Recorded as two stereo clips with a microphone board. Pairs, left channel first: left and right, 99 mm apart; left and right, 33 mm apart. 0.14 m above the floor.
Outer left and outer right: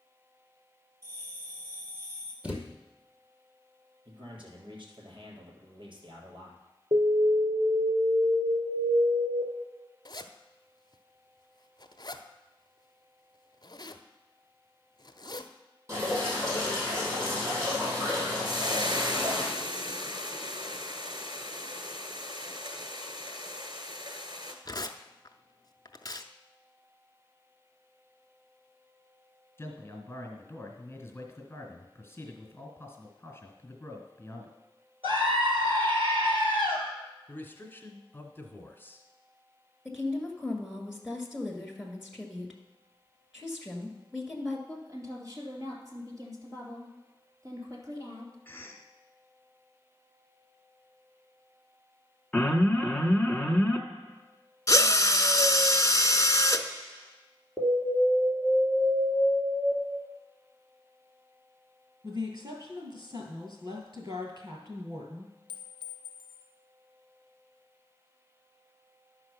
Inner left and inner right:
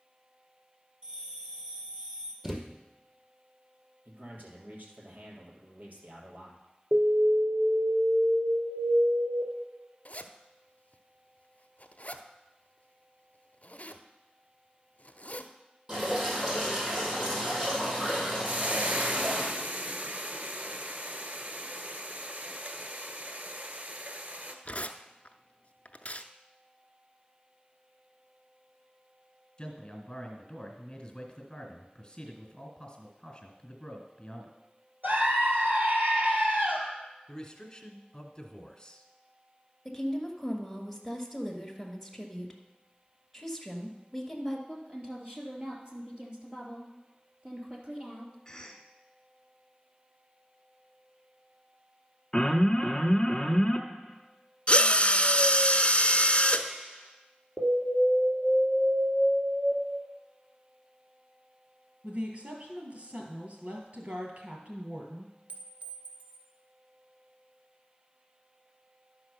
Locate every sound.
1.0 s a bell: 30° right (ahead or behind), 2.5 m
2.4 s a thud: 15° right (ahead or behind), 1.7 m
4.0 s a man speaking: 60° right (ahead or behind), 3.5 m
6.9 s an alarm: 70° right (ahead or behind), 2.5 m
10.1 s a zipper: 50° left (ahead or behind), 0.8 m
15.9 s dripping: 35° right (ahead or behind), 5.5 m
18.4 s frying: 55° right (ahead or behind), 1.1 m
24.6 s tearing paper: 45° left (ahead or behind), 0.6 m
29.6 s a man speaking: 25° left (ahead or behind), 1.8 m
35.0 s a scream: 65° right (ahead or behind), 3 m
37.3 s a man speaking: 25° left (ahead or behind), 1.2 m
39.9 s a woman speaking: 5° right (ahead or behind), 1.8 m
44.7 s a woman speaking: 40° right (ahead or behind), 2.5 m
48.5 s a cough: 25° left (ahead or behind), 1.5 m
52.3 s an alarm: 10° left (ahead or behind), 0.9 m
54.7 s a drill: 40° left (ahead or behind), 0.6 m
57.6 s an alarm: 25° right (ahead or behind), 2.5 m
62.0 s a woman speaking: 50° right (ahead or behind), 2.5 m
65.5 s a clink: 55° right (ahead or behind), 1.5 m